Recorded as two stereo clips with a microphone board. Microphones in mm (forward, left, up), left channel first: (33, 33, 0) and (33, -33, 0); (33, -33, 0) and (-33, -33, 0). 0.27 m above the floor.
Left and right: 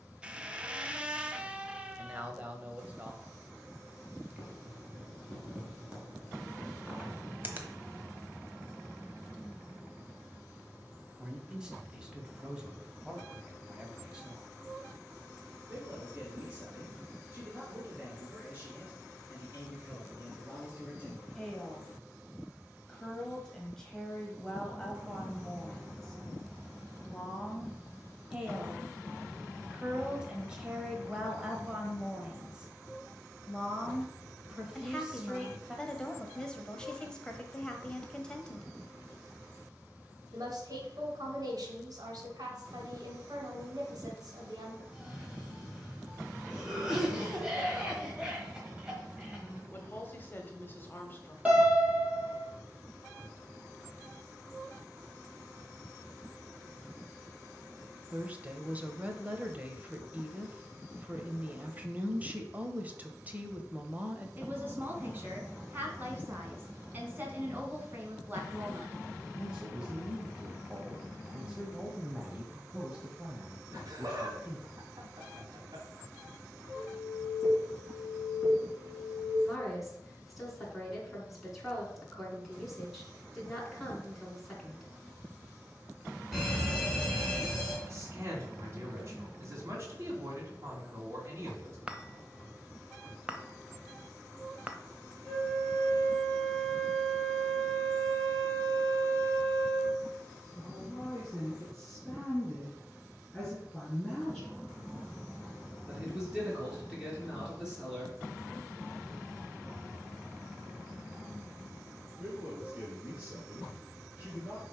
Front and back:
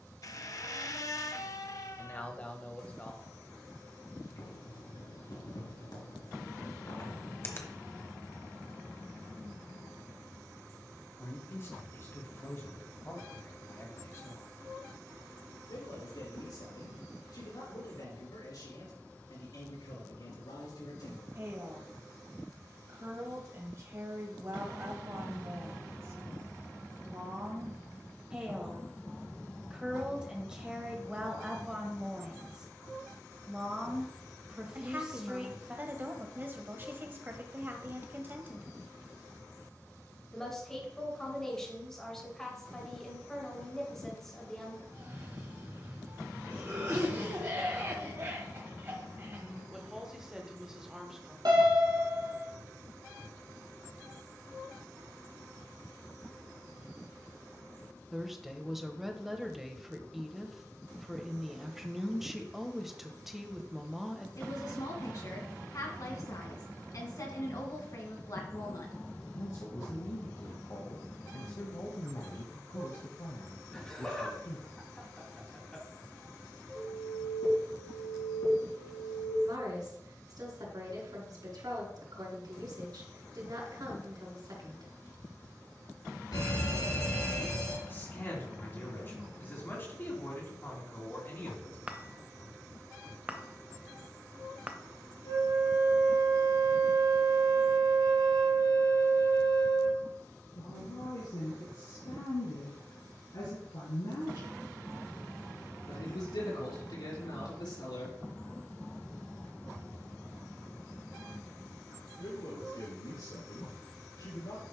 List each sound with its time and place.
0.2 s a squeak: 20° right, 0.6 m
2.0 s a man speaking: 50° right, 1.1 m
4.2 s boiling: 15° right, 3 m
7.4 s a finger snap: 40° right, 1.1 m
11.2 s a man speaking: 20° right, 1.7 m
15.7 s a man speaking: 20° right, 4 m
21.4 s a woman speaking: 170° left, 1.3 m
28.3 s a woman speaking: 130° right, 1.2 m
34.8 s a woman speaking: 160° left, 1.2 m
40.3 s a woman speaking: 80° right, 2 m
44.9 s a cough: 155° right, 1.3 m
49.7 s a woman speaking: 105° left, 1.3 m
51.5 s a piano: 160° right, 1.8 m
58.1 s a woman speaking: 100° right, 1.0 m
64.4 s a woman speaking: 30° right, 2.5 m
69.3 s a man speaking: 20° right, 1.5 m
73.7 s laughter: 80° right, 1.7 m
76.7 s an alarm: 25° right, 5 m
79.4 s a woman speaking: straight behind, 2.5 m
86.3 s a fire alarm: straight ahead, 4 m
87.9 s a man speaking: 45° right, 2.5 m
91.9 s a chime: 135° right, 0.9 m
95.2 s a flute: 5° right, 4 m
100.5 s a woman speaking: 10° left, 4.5 m
105.9 s a man speaking: 10° right, 4.5 m
112.2 s a man speaking: 15° right, 5 m